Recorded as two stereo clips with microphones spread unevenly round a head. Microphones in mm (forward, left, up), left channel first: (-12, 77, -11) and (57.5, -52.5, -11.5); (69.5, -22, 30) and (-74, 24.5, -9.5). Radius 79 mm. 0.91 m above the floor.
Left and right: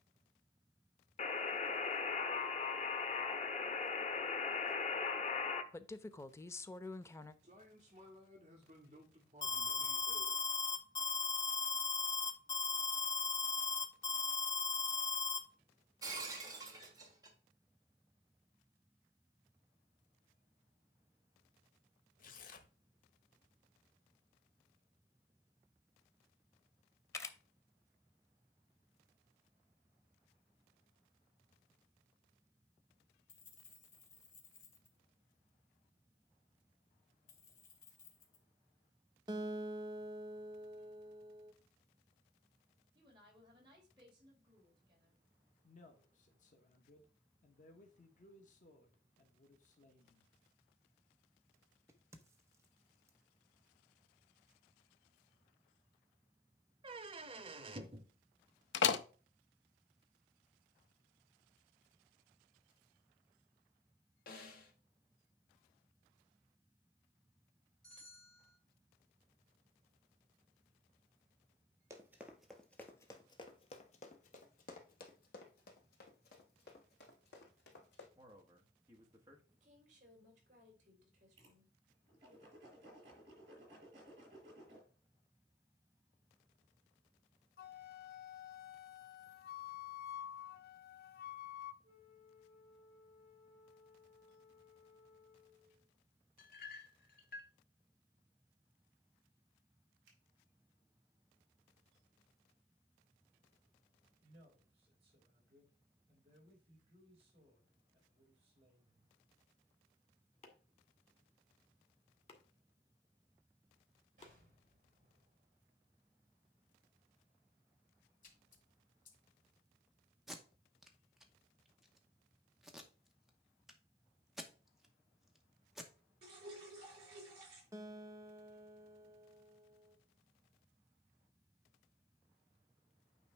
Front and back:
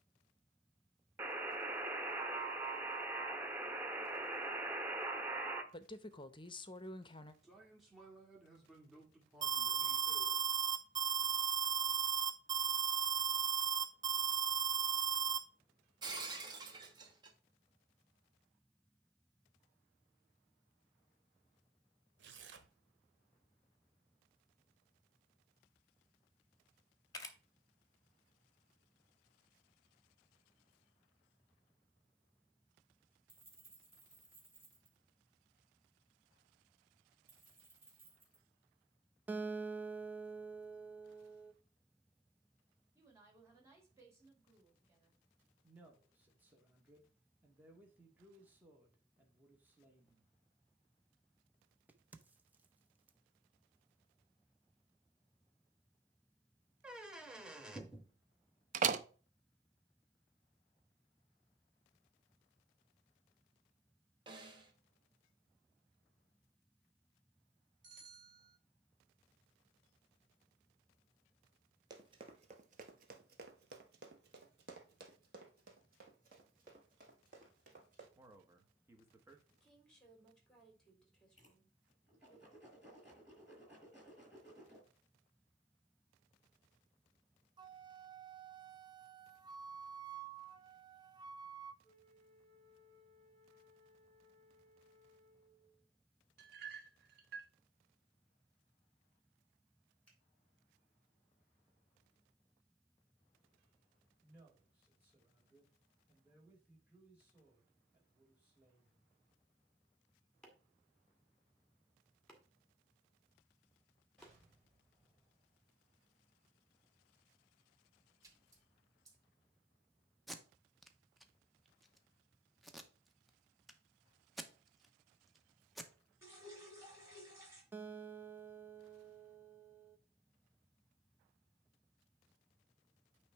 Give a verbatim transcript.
But difficulties sort of encounter. Science, my lad, has been built upon many errors. No, said Sir Andrew, and therewith he drew his sword and would have slain him. He was the first. The king showed much gratitude to Tristram. No, said Sir Andrew, and therewith he drew his sword and would have slain him.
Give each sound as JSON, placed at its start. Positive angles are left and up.
{"t": 1.2, "sound": "a buzzer", "azimuth_deg": 80, "distance_m": 0.9}
{"t": 5.7, "sound": "a woman speaking", "azimuth_deg": 45, "distance_m": 0.7}
{"t": 7.4, "sound": "a man speaking", "azimuth_deg": -110, "distance_m": 1.9}
{"t": 9.4, "sound": "an alarm", "azimuth_deg": 175, "distance_m": 0.9}
{"t": 16.0, "sound": "breaking glass", "azimuth_deg": -130, "distance_m": 1.2}
{"t": 22.2, "sound": "tearing paper", "azimuth_deg": 145, "distance_m": 1.1}
{"t": 27.1, "sound": "a camera shutter", "azimuth_deg": 50, "distance_m": 0.8}
{"t": 33.3, "sound": "keys jangling", "azimuth_deg": 85, "distance_m": 2.5}
{"t": 39.3, "sound": "a guitar", "azimuth_deg": -125, "distance_m": 0.5}
{"t": 43.0, "sound": "a woman speaking", "azimuth_deg": -125, "distance_m": 3.0}
{"t": 45.6, "sound": "a man speaking", "azimuth_deg": 95, "distance_m": 1.1}
{"t": 51.9, "sound": "a crack", "azimuth_deg": -130, "distance_m": 0.6}
{"t": 56.8, "sound": "a squeak", "azimuth_deg": -100, "distance_m": 0.7}
{"t": 58.7, "sound": "a door slam", "azimuth_deg": 125, "distance_m": 0.6}
{"t": 64.3, "sound": "a snare drum", "azimuth_deg": 115, "distance_m": 1.4}
{"t": 67.8, "sound": "a bell", "azimuth_deg": -155, "distance_m": 2.0}
{"t": 71.9, "sound": "running footsteps", "azimuth_deg": -125, "distance_m": 1.2}
{"t": 78.2, "sound": "a man speaking", "azimuth_deg": -130, "distance_m": 1.0}
{"t": 79.5, "sound": "a woman speaking", "azimuth_deg": -110, "distance_m": 3.5}
{"t": 81.4, "sound": "a whoosh", "azimuth_deg": -115, "distance_m": 6.0}
{"t": 87.6, "sound": "a flute", "azimuth_deg": 95, "distance_m": 0.5}
{"t": 91.8, "sound": "a flute", "azimuth_deg": -105, "distance_m": 4.5}
{"t": 96.4, "sound": "a clink", "azimuth_deg": 160, "distance_m": 1.1}
{"t": 100.1, "sound": "a finger snap", "azimuth_deg": -105, "distance_m": 5.5}
{"t": 104.2, "sound": "a man speaking", "azimuth_deg": -120, "distance_m": 4.0}
{"t": 110.4, "sound": "chopping", "azimuth_deg": 70, "distance_m": 1.8}
{"t": 114.2, "sound": "an explosion", "azimuth_deg": -110, "distance_m": 5.0}
{"t": 118.2, "sound": "a splash", "azimuth_deg": 90, "distance_m": 2.0}
{"t": 120.3, "sound": "tape being pulled", "azimuth_deg": -145, "distance_m": 0.8}
{"t": 126.2, "sound": "dripping", "azimuth_deg": -125, "distance_m": 4.0}
{"t": 127.7, "sound": "a guitar", "azimuth_deg": -130, "distance_m": 0.7}